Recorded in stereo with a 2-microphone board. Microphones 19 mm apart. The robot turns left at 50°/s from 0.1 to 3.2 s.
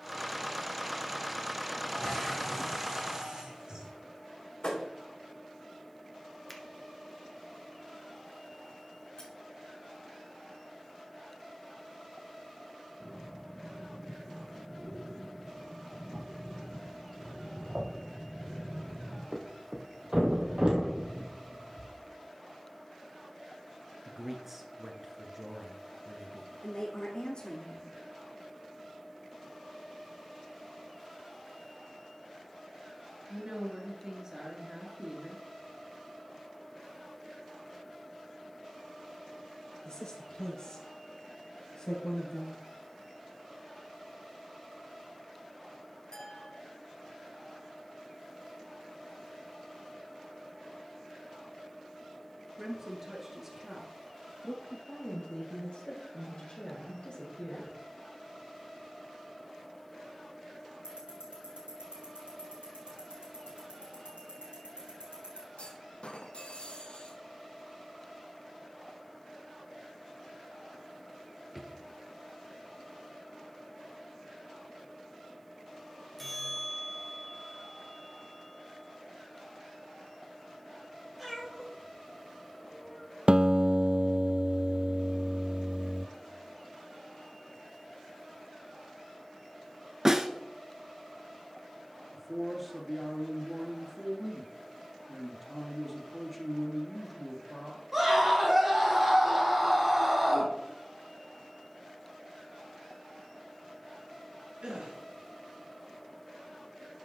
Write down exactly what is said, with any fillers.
Greeks went for joy. And they aren't answering him. You know where things are in our theater. This is the place, said one of them. Remsen touched his cap, looked defiantly, and slipped from his chair and disappeared. Force of the hour was morning full week, and the time was approaching when the usual crop.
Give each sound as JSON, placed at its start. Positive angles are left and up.
{"t": 1.9, "sound": "a toilet flushing", "azimuth_deg": 30, "distance_m": 3.0}
{"t": 4.6, "sound": "a thud", "side_deg": 65, "distance_m": 4.0}
{"t": 6.5, "sound": "a finger snap", "side_deg": 15, "distance_m": 1.6}
{"t": 9.2, "sound": "cutlery clinking", "side_deg": 55, "distance_m": 5.0}
{"t": 13.0, "sound": "breathing", "side_deg": -70, "distance_m": 3.5}
{"t": 19.3, "sound": "a thud", "side_deg": -60, "distance_m": 2.0}
{"t": 24.1, "sound": "a man speaking", "side_deg": -5, "distance_m": 1.5}
{"t": 26.6, "sound": "a woman speaking", "side_deg": 65, "distance_m": 5.0}
{"t": 33.3, "sound": "a woman speaking", "side_deg": -30, "distance_m": 1.9}
{"t": 39.9, "sound": "a woman speaking", "side_deg": 60, "distance_m": 4.5}
{"t": 46.1, "sound": "a clink", "side_deg": 55, "distance_m": 3.5}
{"t": 52.6, "sound": "a woman speaking", "side_deg": -15, "distance_m": 1.6}
{"t": 54.9, "sound": "a woman speaking", "side_deg": 70, "distance_m": 4.5}
{"t": 60.8, "sound": "ticking", "side_deg": -75, "distance_m": 3.5}
{"t": 65.6, "sound": "a clunk", "side_deg": 75, "distance_m": 1.4}
{"t": 71.5, "sound": "a drawer", "side_deg": -10, "distance_m": 0.7}
{"t": 76.2, "sound": "a bell", "side_deg": 10, "distance_m": 1.3}
{"t": 81.2, "sound": "a cat meowing", "side_deg": 0, "distance_m": 4.0}
{"t": 83.3, "sound": "a guitar", "side_deg": -60, "distance_m": 0.6}
{"t": 90.0, "sound": "a snare drum", "side_deg": -20, "distance_m": 0.8}
{"t": 92.1, "sound": "a man speaking", "side_deg": 0, "distance_m": 1.6}
{"t": 97.9, "sound": "a scream", "side_deg": -15, "distance_m": 4.0}
{"t": 104.6, "sound": "a gasp", "side_deg": -85, "distance_m": 5.5}